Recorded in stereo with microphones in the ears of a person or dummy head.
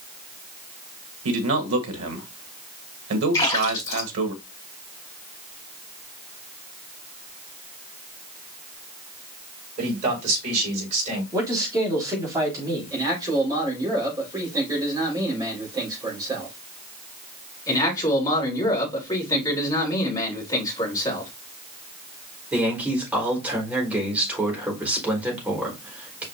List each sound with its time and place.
1.2 s a man speaking: 65° right (ahead or behind), 1.3 m
3.3 s a splash: 20° left (ahead or behind), 4 m
9.8 s a man speaking: 45° right (ahead or behind), 5 m
11.3 s a man speaking: 20° right (ahead or behind), 3 m
12.9 s a man speaking: 25° right (ahead or behind), 4 m
17.7 s a man speaking: 20° left (ahead or behind), 3.5 m
22.5 s a man speaking: 5° right (ahead or behind), 4.5 m